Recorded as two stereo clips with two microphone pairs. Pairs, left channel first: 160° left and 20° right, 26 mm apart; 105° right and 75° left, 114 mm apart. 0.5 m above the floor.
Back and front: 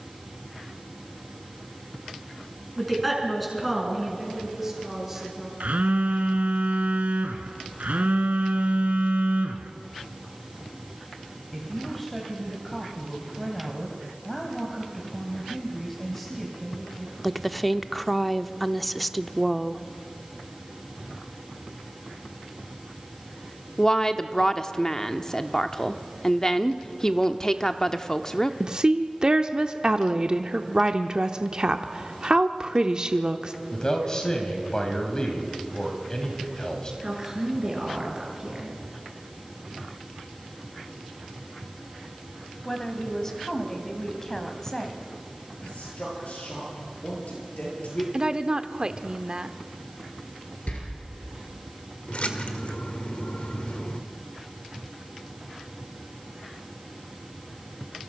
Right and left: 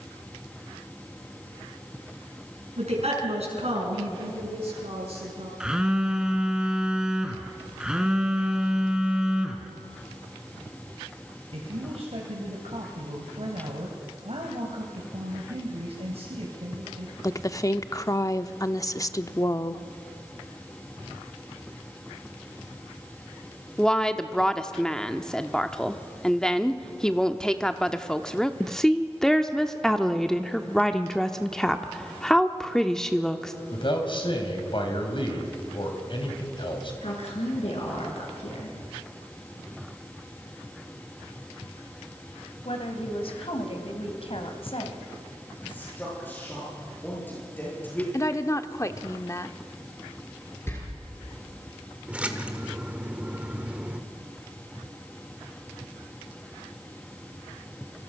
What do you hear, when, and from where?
2.8 s a woman speaking: 70° left, 6.5 m
4.2 s a woman speaking: 65° left, 5.5 m
5.6 s a phone buzzing: 10° right, 1.8 m
11.5 s a man speaking: 80° left, 3 m
17.2 s a woman speaking: 115° right, 0.7 m
23.8 s a woman speaking: straight behind, 0.8 m
28.6 s a woman speaking: 25° right, 0.8 m
33.7 s a man speaking: 140° right, 3.5 m
37.0 s a woman speaking: 90° right, 6.5 m
42.6 s a woman speaking: 130° right, 3 m
45.6 s a man speaking: straight behind, 9.5 m
48.1 s a woman speaking: 60° right, 0.9 m
50.7 s a door slam: 175° right, 6.5 m
52.1 s a splash: 145° left, 1.6 m